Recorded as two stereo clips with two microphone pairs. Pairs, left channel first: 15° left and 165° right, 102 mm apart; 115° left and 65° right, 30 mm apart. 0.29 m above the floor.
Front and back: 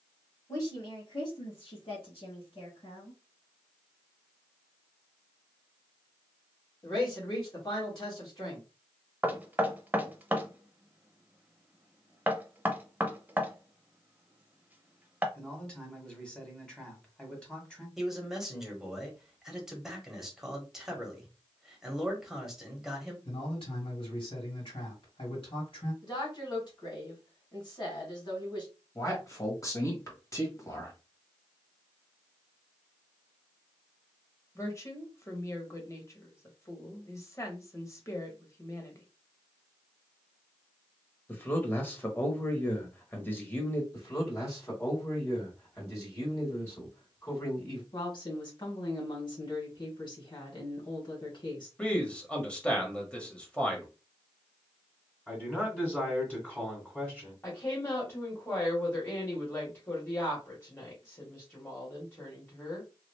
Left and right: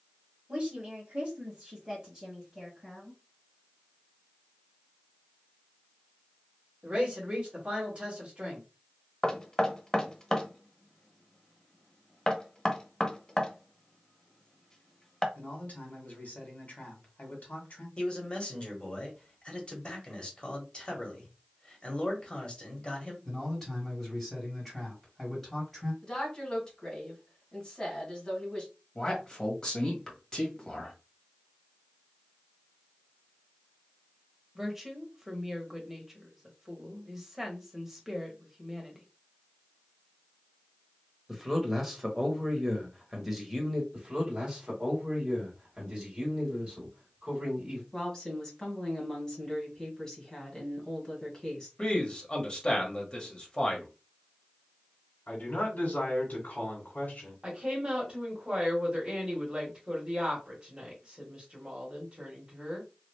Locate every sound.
0.5 s a woman speaking: 35° right, 1.7 m; by 3.2 s 30° left, 2.0 m
6.8 s a man speaking: 20° right, 1.8 m
9.2 s knocking: 155° left, 0.6 m
15.3 s a man speaking: 95° left, 1.7 m
18.0 s a man speaking: 115° left, 1.2 m
23.2 s a man speaking: 30° left, 2.5 m
26.0 s a woman speaking: 50° left, 2.0 m
28.9 s a man speaking: 55° left, 1.6 m
34.5 s a woman speaking: 5° right, 0.9 m
41.3 s a man speaking: 10° right, 1.0 m
43.9 s a man speaking: 25° right, 1.8 m
47.9 s a woman speaking: 45° left, 1.9 m
51.8 s a man speaking: 85° left, 1.2 m
55.3 s a man speaking: 90° left, 1.7 m
57.4 s a woman speaking: 30° right, 1.6 m